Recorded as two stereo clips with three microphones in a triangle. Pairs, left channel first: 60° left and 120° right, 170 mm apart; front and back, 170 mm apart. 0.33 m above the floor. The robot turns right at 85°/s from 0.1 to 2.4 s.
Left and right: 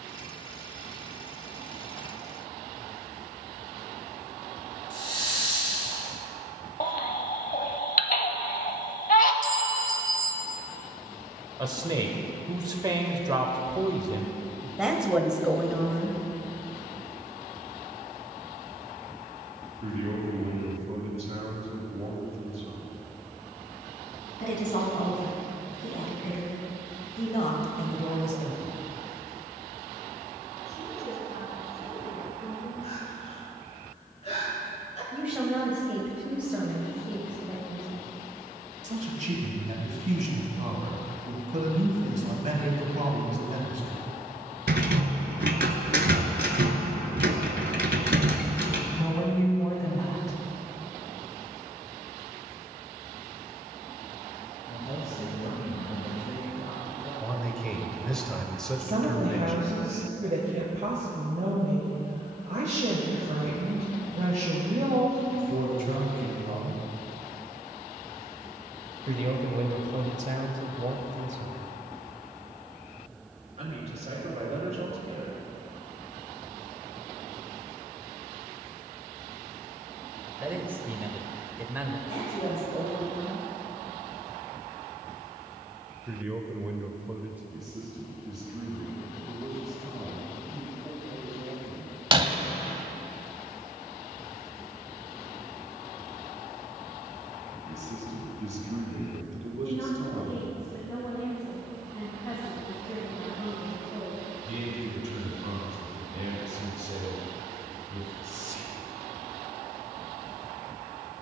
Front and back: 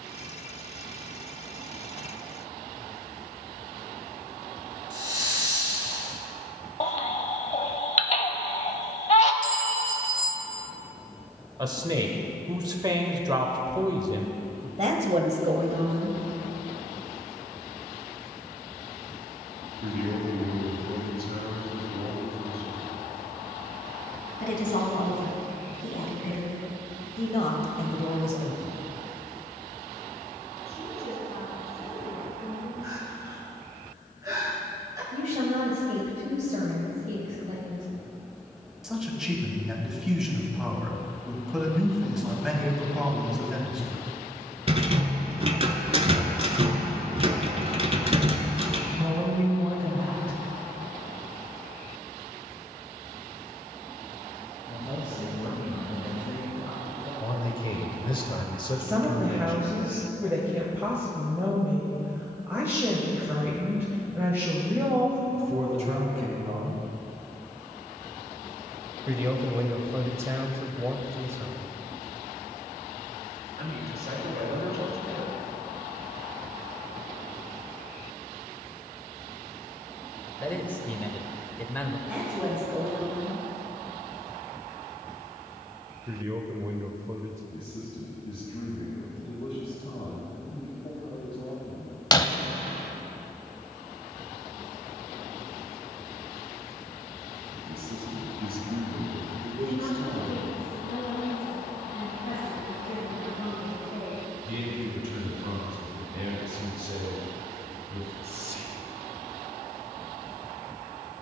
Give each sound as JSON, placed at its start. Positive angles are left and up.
{"t": 4.9, "sound": "a hiss", "azimuth_deg": 120, "distance_m": 2.5}
{"t": 6.8, "sound": "a baby crying", "azimuth_deg": 40, "distance_m": 0.7}
{"t": 9.4, "sound": "a clink", "azimuth_deg": -175, "distance_m": 1.2}
{"t": 11.6, "sound": "a man speaking", "azimuth_deg": -150, "distance_m": 1.0}
{"t": 14.8, "sound": "a woman speaking", "azimuth_deg": 155, "distance_m": 1.2}
{"t": 19.8, "sound": "a man speaking", "azimuth_deg": -165, "distance_m": 3.5}
{"t": 24.4, "sound": "a woman speaking", "azimuth_deg": 25, "distance_m": 2.5}
{"t": 27.2, "sound": "a woman speaking", "azimuth_deg": 35, "distance_m": 1.4}
{"t": 30.7, "sound": "a woman speaking", "azimuth_deg": 50, "distance_m": 3.5}
{"t": 32.8, "sound": "crying", "azimuth_deg": 115, "distance_m": 3.0}
{"t": 35.1, "sound": "a woman speaking", "azimuth_deg": 160, "distance_m": 1.7}
{"t": 38.8, "sound": "a man speaking", "azimuth_deg": -95, "distance_m": 2.5}
{"t": 44.7, "sound": "a rattle", "azimuth_deg": -125, "distance_m": 0.9}
{"t": 48.9, "sound": "a woman speaking", "azimuth_deg": 130, "distance_m": 2.5}
{"t": 54.7, "sound": "a man speaking", "azimuth_deg": 60, "distance_m": 3.0}
{"t": 57.2, "sound": "a man speaking", "azimuth_deg": -25, "distance_m": 1.2}
{"t": 58.8, "sound": "a woman speaking", "azimuth_deg": -110, "distance_m": 1.7}
{"t": 65.3, "sound": "a man speaking", "azimuth_deg": -135, "distance_m": 2.0}
{"t": 69.1, "sound": "a man speaking", "azimuth_deg": -110, "distance_m": 1.2}
{"t": 73.6, "sound": "a man speaking", "azimuth_deg": -165, "distance_m": 4.0}
{"t": 80.4, "sound": "a man speaking", "azimuth_deg": -65, "distance_m": 0.9}
{"t": 82.1, "sound": "a woman speaking", "azimuth_deg": 95, "distance_m": 4.5}
{"t": 86.1, "sound": "a man speaking", "azimuth_deg": 180, "distance_m": 0.9}
{"t": 87.5, "sound": "a man speaking", "azimuth_deg": -35, "distance_m": 2.5}
{"t": 92.1, "sound": "breaking glass", "azimuth_deg": -65, "distance_m": 0.6}
{"t": 97.7, "sound": "a man speaking", "azimuth_deg": -165, "distance_m": 2.5}
{"t": 99.6, "sound": "a woman speaking", "azimuth_deg": 0, "distance_m": 2.5}
{"t": 104.4, "sound": "a man speaking", "azimuth_deg": -155, "distance_m": 4.0}
{"t": 108.2, "sound": "whispering", "azimuth_deg": -145, "distance_m": 1.7}